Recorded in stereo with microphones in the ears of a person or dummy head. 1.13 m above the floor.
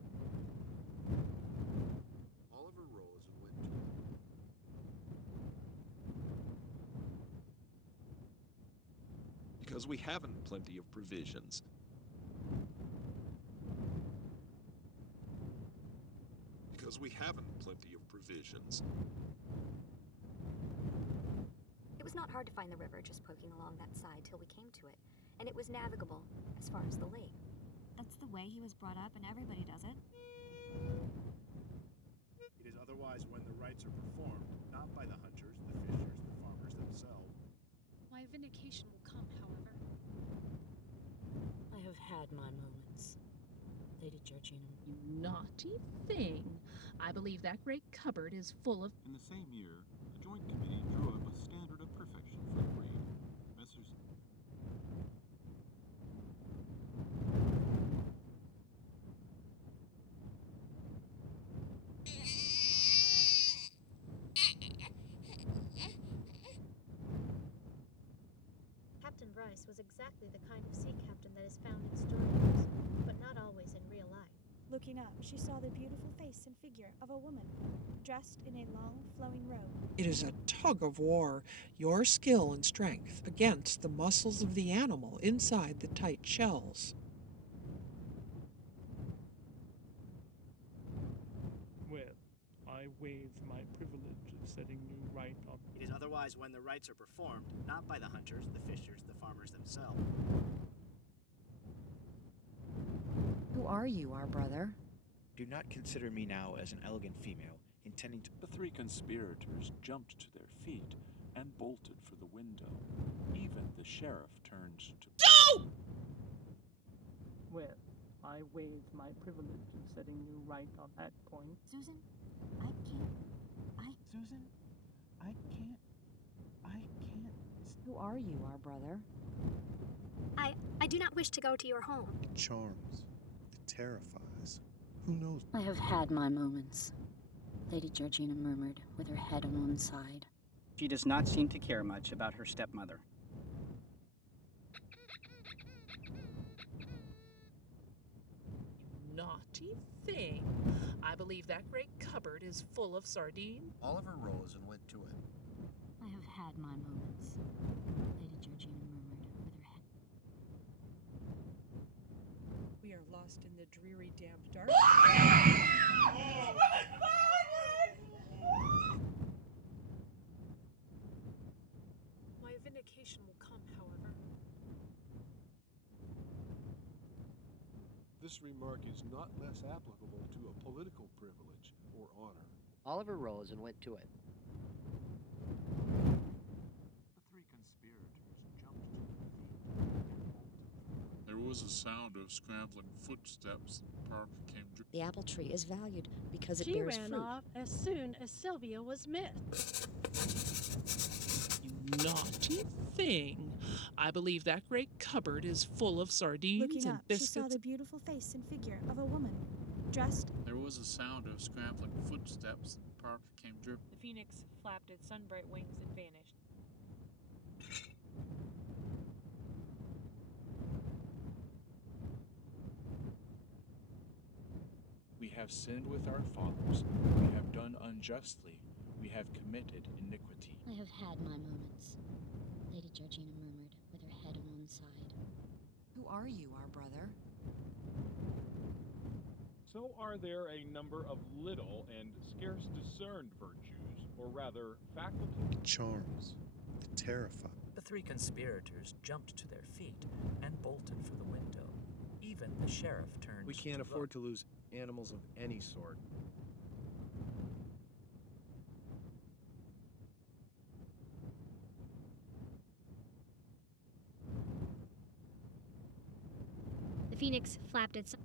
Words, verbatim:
Oliver rose and went to him. Because we haven't plenty of provisions. Because we haven't plenty of provisions. It was not hard to find the river just poking along that side till we came to it, and it was navigable as far as the lake. That's the way he was brought up, and everybody does it. It is otherwise when the rites are performed, not by the hunters, the fishers, the farmers themselves. My vindication will come, however. I have had my moments, Lady Georgina. You naughty thing. I believe that great cupboard is full of... In the same year, the Joint Committee drew up a standard of perfection for the breed. Messrs. Captain Bryce was exactly the kind of sea captain that is found in storybooks, but not always in real life. Looking up, she saw the beautiful face and figure of a woman, dressed in a long, flowing robe. It is a tug of war, your skill and strength against the muscles of the animal inside the tight shells. Well, I waive my privilege of setting new right on... It is otherwise when the rites are performed, not by the hunters, the fishers, the farmers themselves. Who are you, our brother? Do not consider me now as an elegant female, intending to... The three conspirators jumped to their feet and bolted for the window. Even the sheriff turned to... No! Well, I waive my privilege of setting new right on that point. Susan, I can't... I... Susan, I can't... I can't... Who are you, our brother? I... I do not wish to go to your home. It charms. It terrifies. Who knows? I have had my moments, Lady Georgina murmured, with her head on one side. She does not seem to care much about her stepmother. Naughty thing. I believe that great cupboard is full of sardines. Oliver rose and went to it. I have had my moments, Lady Georgina murmured with her head. We are lost in the dreary, damp dark. My vindication will come, however. This remark is not less applicable to a political privilege or honor. Oliver rose and went to it. The three conspirators jumped to their feet and bolted. There was a sound of scrambling footsteps and Parker came... The apple tree is valued because it she bears fruit. She ran off as soon as Sylvia was missed. You naughty thing. I believe that great cupboard is full of sardines Looking and up, biscuits. She saw the beautiful face and figure of a woman, dressed... There was a sound of scrambling footsteps and Parker came dripping. The phoenix flapped its sunbright wings and vanished. We have sinned with our fathers. We have done unjustly. We have committed iniquity. I have had my moments, Lady Georgina murmured, with her head on one side. Who are you, our brother? So are there a number of little and scarce discerned virtues, or rather, faculties? It charms. It terrifies. The three conspirators jumped to their feet and bolted for the window. Even the sheriff turned We can't to afford look. to lose animals of any sort. The phoenix flapped its...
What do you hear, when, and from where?
2.5 s a man speaking: 60° right (ahead or behind)
9.6 s a man speaking: centre (ahead or behind)
16.7 s a man speaking: 85° right
22.0 s a woman speaking: 20° left (ahead or behind)
28.0 s a woman speaking: 35° left (ahead or behind)
30.1 s a squeak: 45° left (ahead or behind)
32.6 s a man speaking: 50° right (ahead or behind)
38.1 s a woman speaking: 65° right (ahead or behind)
41.7 s a woman speaking: 40° left (ahead or behind)
44.9 s a woman speaking: 60° right (ahead or behind)
49.0 s a man speaking: 35° left (ahead or behind)
62.1 s a baby crying: 25° left (ahead or behind)
69.0 s a woman speaking: 65° left (ahead or behind)
74.7 s a woman speaking: 30° right (ahead or behind)
80.0 s a woman speaking: 35° right (ahead or behind)
91.8 s a woman speaking: 30° right (ahead or behind)
95.8 s a man speaking: 80° left
103.5 s a woman speaking: 15° right (ahead or behind)
105.4 s a man speaking: 40° left (ahead or behind)
108.4 s a man speaking: 35° left (ahead or behind)
115.2 s a shout: 35° right (ahead or behind)
117.5 s a woman speaking: 15° right (ahead or behind)
121.7 s a woman speaking: 15° right (ahead or behind)
124.1 s a woman speaking: 5° left (ahead or behind)
127.8 s a woman speaking: centre (ahead or behind)
130.4 s a woman speaking: 70° left (ahead or behind)
132.2 s a man speaking: 45° right (ahead or behind)
135.5 s a woman speaking: 25° left (ahead or behind)
140.8 s a man speaking: 5° right (ahead or behind)
144.7 s a squeak: 15° left (ahead or behind)
148.8 s a woman speaking: 45° right (ahead or behind)
153.8 s a man speaking: 80° left
156.0 s a woman speaking: centre (ahead or behind)
162.8 s a woman speaking: 40° right (ahead or behind)
164.7 s a scream: 35° right (ahead or behind)
172.4 s a woman speaking: 60° left (ahead or behind)
178.2 s a man speaking: 25° right (ahead or behind)
182.8 s a man speaking: 10° right (ahead or behind)
187.1 s a man speaking: 20° left (ahead or behind)
191.3 s a man speaking: 70° right (ahead or behind)
194.9 s a woman speaking: 25° left (ahead or behind)
196.6 s a woman speaking: centre (ahead or behind)
199.5 s writing: 70° left (ahead or behind)
201.6 s a woman speaking: 35° right (ahead or behind)
206.6 s a woman speaking: 50° right (ahead or behind)
210.4 s a man speaking: 65° right (ahead or behind)
213.9 s a woman speaking: 25° right (ahead or behind)
217.6 s a clink: 60° left (ahead or behind)
225.2 s a man speaking: 35° left (ahead or behind)
230.7 s a woman speaking: 35° right (ahead or behind)
235.9 s a woman speaking: 80° right
239.7 s a man speaking: 10° left (ahead or behind)
245.5 s a man speaking: 40° right (ahead or behind)
247.7 s a man speaking: 65° left (ahead or behind)
253.5 s a man speaking: 10° left (ahead or behind)
267.1 s a woman speaking: 35° right (ahead or behind)